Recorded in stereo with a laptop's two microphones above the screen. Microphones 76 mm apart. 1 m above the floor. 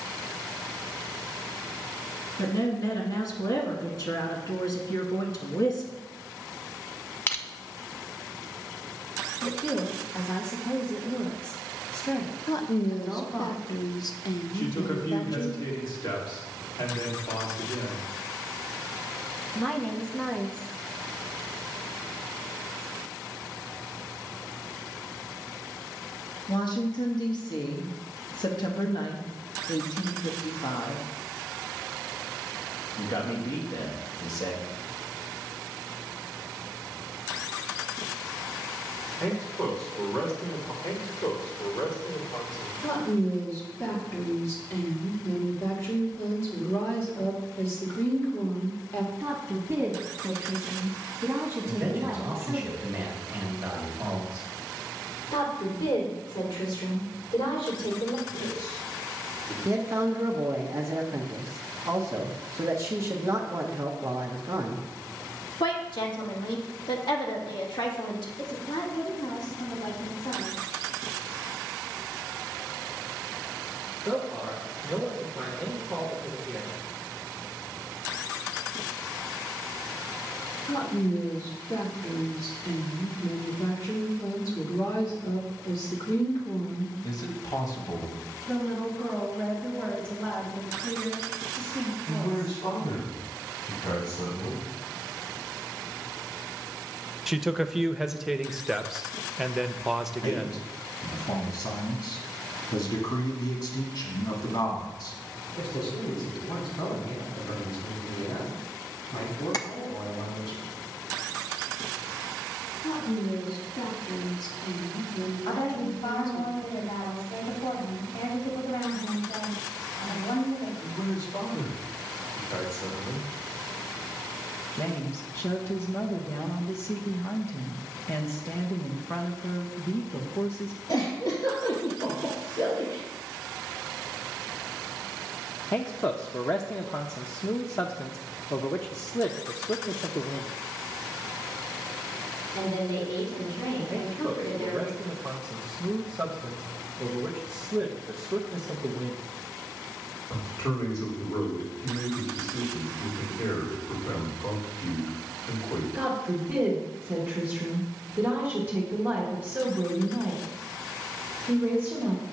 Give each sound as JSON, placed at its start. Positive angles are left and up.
{"t": 2.4, "sound": "a woman speaking", "side_deg": 55, "distance_m": 1.7}
{"t": 7.3, "sound": "crushing", "side_deg": 30, "distance_m": 0.6}
{"t": 9.4, "sound": "a woman speaking", "side_deg": 15, "distance_m": 1.2}
{"t": 12.5, "sound": "a woman speaking", "side_deg": 55, "distance_m": 0.7}
{"t": 14.5, "sound": "a man speaking", "side_deg": 70, "distance_m": 1.8}
{"t": 19.6, "sound": "a woman speaking", "side_deg": 15, "distance_m": 0.7}
{"t": 26.5, "sound": "a woman speaking", "side_deg": 70, "distance_m": 1.0}
{"t": 33.0, "sound": "a man speaking", "side_deg": 55, "distance_m": 1.4}
{"t": 39.2, "sound": "a man speaking", "side_deg": 30, "distance_m": 1.7}
{"t": 40.8, "sound": "a man speaking", "side_deg": 80, "distance_m": 2.0}
{"t": 42.8, "sound": "a woman speaking", "side_deg": 35, "distance_m": 1.5}
{"t": 49.2, "sound": "a woman speaking", "side_deg": -35, "distance_m": 1.5}
{"t": 51.6, "sound": "a man speaking", "side_deg": -30, "distance_m": 1.5}
{"t": 55.3, "sound": "a woman speaking", "side_deg": 80, "distance_m": 3.0}
{"t": 58.3, "sound": "a man speaking", "side_deg": 65, "distance_m": 2.0}
{"t": 59.6, "sound": "a man speaking", "side_deg": -35, "distance_m": 0.7}
{"t": 65.6, "sound": "a woman speaking", "side_deg": 75, "distance_m": 1.2}
{"t": 68.4, "sound": "a woman speaking", "side_deg": 75, "distance_m": 2.5}
{"t": 74.0, "sound": "a man speaking", "side_deg": 15, "distance_m": 1.6}
{"t": 80.7, "sound": "a woman speaking", "side_deg": 60, "distance_m": 1.9}
{"t": 87.0, "sound": "a man speaking", "side_deg": 60, "distance_m": 1.4}
{"t": 88.5, "sound": "a woman speaking", "side_deg": 20, "distance_m": 1.7}
{"t": 92.1, "sound": "a man speaking", "side_deg": 80, "distance_m": 4.0}
{"t": 97.3, "sound": "a man speaking", "side_deg": -5, "distance_m": 0.6}
{"t": 100.2, "sound": "a man speaking", "side_deg": 65, "distance_m": 1.7}
{"t": 105.6, "sound": "a man speaking", "side_deg": 75, "distance_m": 3.0}
{"t": 109.5, "sound": "tapping", "side_deg": 50, "distance_m": 0.5}
{"t": 112.8, "sound": "a woman speaking", "side_deg": 70, "distance_m": 2.0}
{"t": 115.5, "sound": "a woman speaking", "side_deg": 75, "distance_m": 2.5}
{"t": 120.8, "sound": "a man speaking", "side_deg": 55, "distance_m": 2.0}
{"t": 124.7, "sound": "a woman speaking", "side_deg": 35, "distance_m": 0.8}
{"t": 130.9, "sound": "a giggle", "side_deg": 65, "distance_m": 3.0}
{"t": 135.7, "sound": "a man speaking", "side_deg": 35, "distance_m": 0.5}
{"t": 142.6, "sound": "a woman speaking", "side_deg": 75, "distance_m": 3.5}
{"t": 143.9, "sound": "a man speaking", "side_deg": -20, "distance_m": 0.6}
{"t": 150.3, "sound": "a man speaking", "side_deg": 50, "distance_m": 2.0}
{"t": 155.9, "sound": "a woman speaking", "side_deg": -25, "distance_m": 1.2}